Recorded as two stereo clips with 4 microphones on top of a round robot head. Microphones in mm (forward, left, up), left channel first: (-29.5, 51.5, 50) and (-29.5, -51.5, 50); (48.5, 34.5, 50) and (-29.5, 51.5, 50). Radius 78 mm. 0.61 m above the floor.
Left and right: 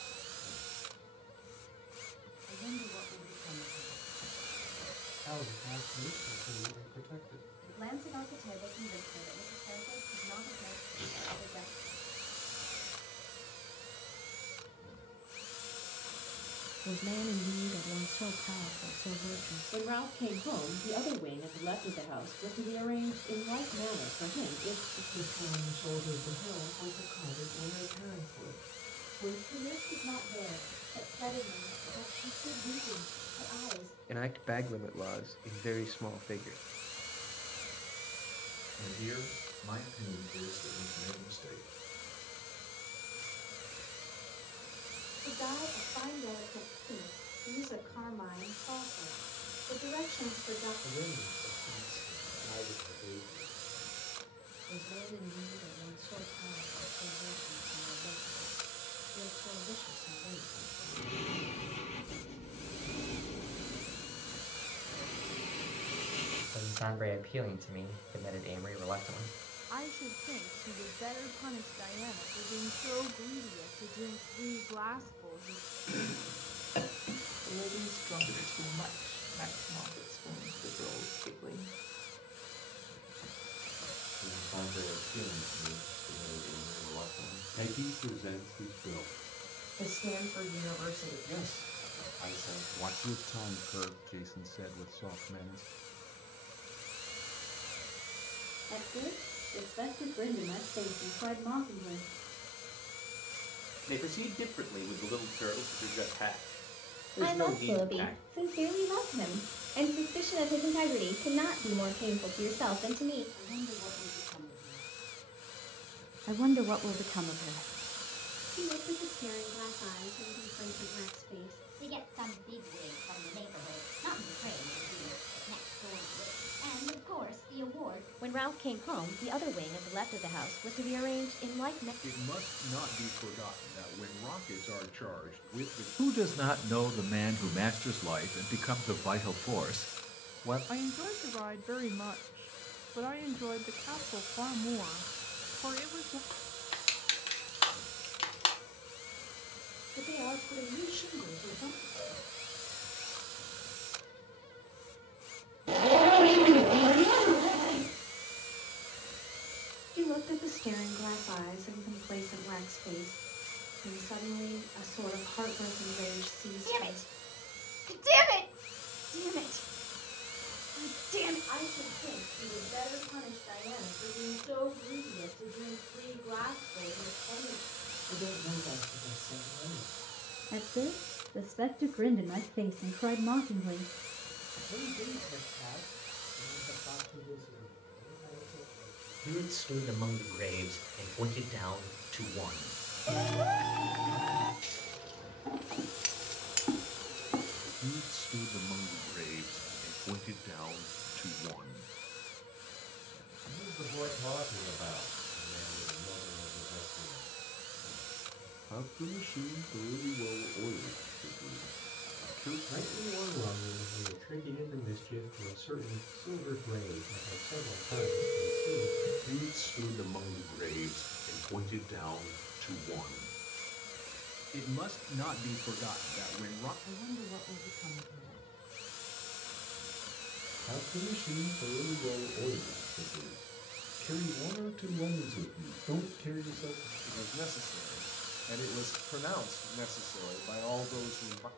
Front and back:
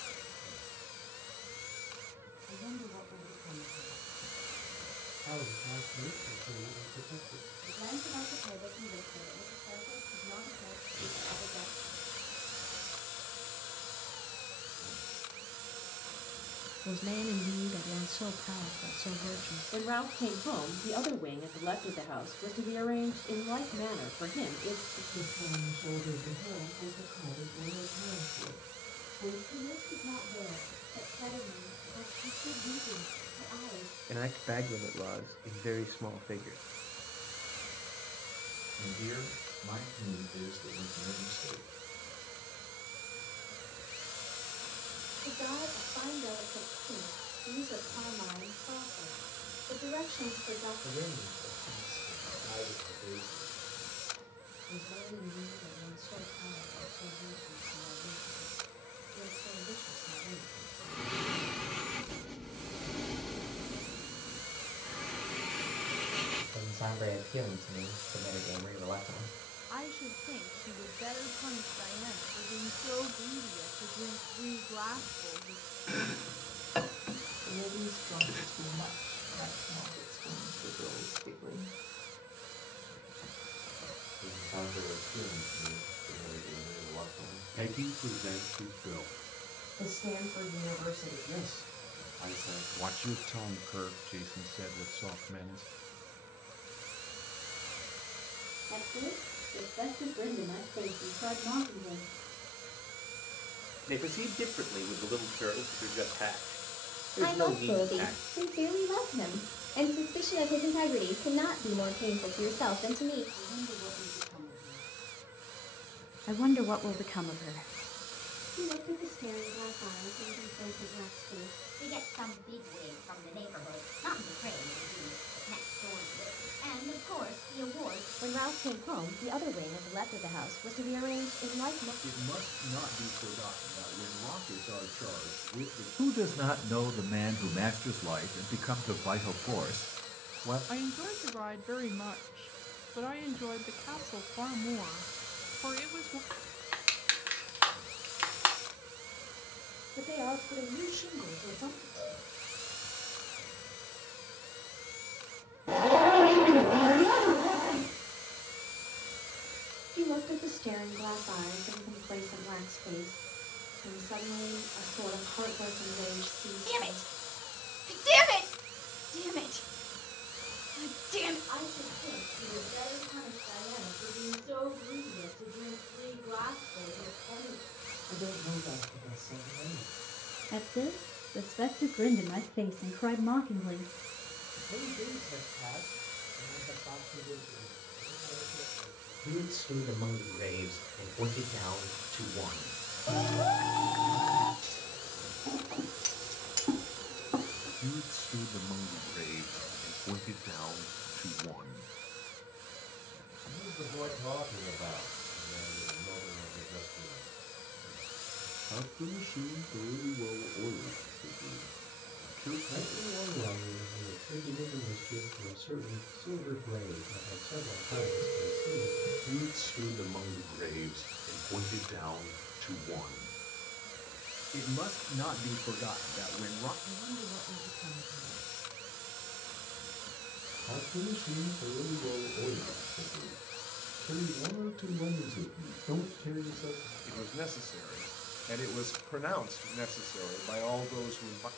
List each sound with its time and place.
2.5 s a woman speaking: 175° left, 5 m
5.2 s a man speaking: 165° left, 3.5 m
7.6 s a woman speaking: 165° left, 5.5 m
10.9 s tearing paper: 175° right, 3 m
16.9 s a woman speaking: 105° left, 0.6 m
19.7 s a woman speaking: 35° left, 1.2 m
25.1 s a woman speaking: 160° left, 4.5 m
29.5 s a woman speaking: 165° left, 3.5 m
34.1 s a man speaking: 160° left, 0.7 m
38.8 s a man speaking: 150° left, 3.5 m
45.2 s a woman speaking: 145° left, 2.5 m
50.8 s a man speaking: 130° left, 1.8 m
54.7 s a woman speaking: 165° right, 1.9 m
60.8 s breathing: 75° left, 1.0 m
66.5 s a man speaking: 165° right, 2.0 m
69.7 s a woman speaking: 125° right, 0.7 m
75.9 s chopping: 75° left, 0.6 m
77.5 s a woman speaking: 170° left, 1.9 m
84.2 s a man speaking: 155° left, 2.5 m
87.5 s a man speaking: 135° left, 1.0 m
89.8 s a woman speaking: 175° left, 3.5 m
91.3 s a man speaking: 155° left, 4 m
92.8 s a man speaking: 95° left, 0.6 m
98.7 s a woman speaking: straight behind, 2.0 m
103.9 s a man speaking: 130° left, 1.6 m
107.2 s a woman speaking: 25° right, 1.5 m
113.3 s a woman speaking: straight behind, 4 m
116.3 s a woman speaking: 65° right, 0.7 m
118.5 s a woman speaking: straight behind, 5.5 m
121.8 s a woman speaking: 60° right, 1.7 m
128.2 s a woman speaking: 160° left, 0.9 m
132.0 s a man speaking: 165° left, 0.9 m
136.0 s a man speaking: 165° right, 0.8 m
140.7 s a woman speaking: 110° right, 0.5 m
146.3 s crushing: 105° left, 1.1 m
150.0 s a woman speaking: 130° left, 1.8 m
151.9 s a cowbell: 165° left, 4 m
155.7 s a zipper: 120° right, 0.7 m
159.9 s a woman speaking: 150° left, 2.5 m
166.7 s a shout: 100° right, 1.0 m
171.5 s a woman speaking: 165° left, 4 m
178.1 s a man speaking: 175° left, 2 m
180.5 s a woman speaking: 45° right, 0.9 m
184.7 s a man speaking: 160° left, 1.5 m
187.1 s a man speaking: 175° right, 4 m
189.2 s a man speaking: straight behind, 2.5 m
193.1 s a clap: straight ahead, 1.0 m
194.6 s scissors: 170° right, 1.8 m
197.8 s a man speaking: 10° right, 0.6 m
203.5 s a man speaking: 160° left, 5 m
208.7 s a man speaking: 145° left, 0.9 m
212.7 s a man speaking: 160° left, 5 m
217.9 s a phone ringing: 175° left, 3.5 m
219.2 s a man speaking: 145° left, 2 m
224.5 s a man speaking: 15° left, 0.9 m
226.8 s a woman speaking: 165° left, 4.5 m
230.7 s a man speaking: 175° right, 4 m
237.1 s a man speaking: 60° left, 1.0 m